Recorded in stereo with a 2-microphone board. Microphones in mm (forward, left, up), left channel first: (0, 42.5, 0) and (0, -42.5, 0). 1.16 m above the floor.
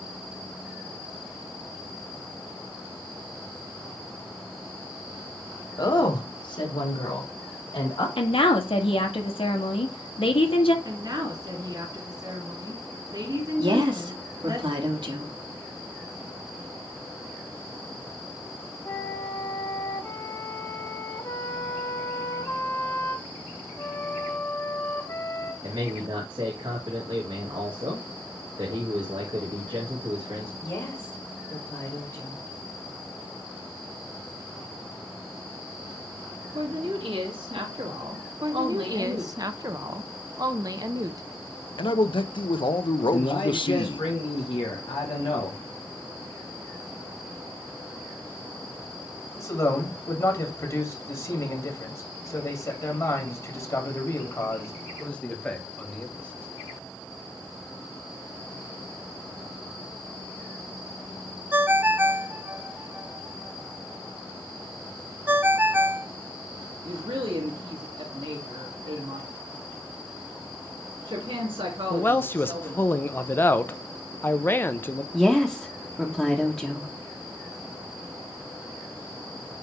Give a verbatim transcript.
"Oh," said one girl, and up And now, said he after the ceremony, ladies and gentlemen. And now, said he after the ceremony, ladies and gentlemen. "Yes," replied Ojo. And may we not say confidently of man also, that he who is likely to be gentle to his friends? "Yes," replied Ojo. For the newt is, after all, only a newt. after all, only a newt. And I will deck thee with all the robes of the sea. Why just bring me here? I don't know. This alone would not have produced the seeming indifference, so they set their minds to discover the real cause. What is the effect on the emphasis? Is really in the keys of F major, A minor. Chopin's psychology. Whilst he was pulling of it out, I ran to look. "Yes," replied Ojo.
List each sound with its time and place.
5.8 s a woman speaking: 50° left (ahead or behind), 1.5 m; by 8.1 s 70° left (ahead or behind), 4.5 m
8.2 s a woman speaking: 90° left, 1.6 m
10.8 s a woman speaking: 50° right (ahead or behind), 4 m
13.6 s a woman speaking: 65° right (ahead or behind), 1.9 m
18.9 s a flute: 30° left (ahead or behind), 1.4 m
25.6 s a man speaking: 65° right (ahead or behind), 2 m
30.6 s a woman speaking: 35° left (ahead or behind), 2.5 m
36.5 s a woman speaking: 75° right (ahead or behind), 2.5 m
38.4 s a woman speaking: 45° right (ahead or behind), 0.9 m
41.8 s a man speaking: 70° left (ahead or behind), 0.7 m
43.1 s a man speaking: 65° left (ahead or behind), 1.4 m
49.4 s a man speaking: 35° left (ahead or behind), 3 m
55.0 s a man speaking: 15° left (ahead or behind), 2 m
61.5 s a ringtone: 25° right (ahead or behind), 0.5 m
66.8 s a woman speaking: 75° right (ahead or behind), 3.5 m
71.9 s a man speaking: 25° left (ahead or behind), 0.7 m
75.1 s a woman speaking: 5° right (ahead or behind), 1.1 m